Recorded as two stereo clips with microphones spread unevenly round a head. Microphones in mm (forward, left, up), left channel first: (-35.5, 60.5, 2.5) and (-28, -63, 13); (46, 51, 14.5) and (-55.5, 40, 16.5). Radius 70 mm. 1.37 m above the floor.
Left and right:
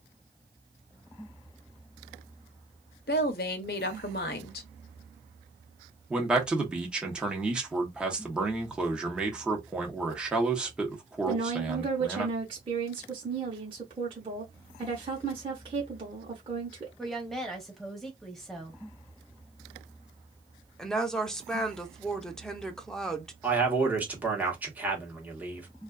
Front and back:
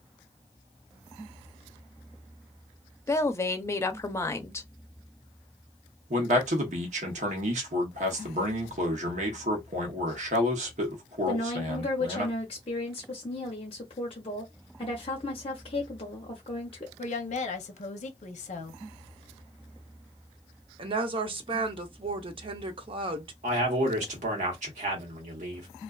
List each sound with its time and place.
3.1 s a woman speaking: 70° left, 0.6 m
6.1 s a man speaking: 170° right, 0.9 m
11.3 s a woman speaking: 30° right, 0.7 m
17.0 s a woman speaking: 5° left, 0.6 m
20.8 s a woman speaking: 175° left, 0.6 m
23.4 s a man speaking: 165° right, 1.1 m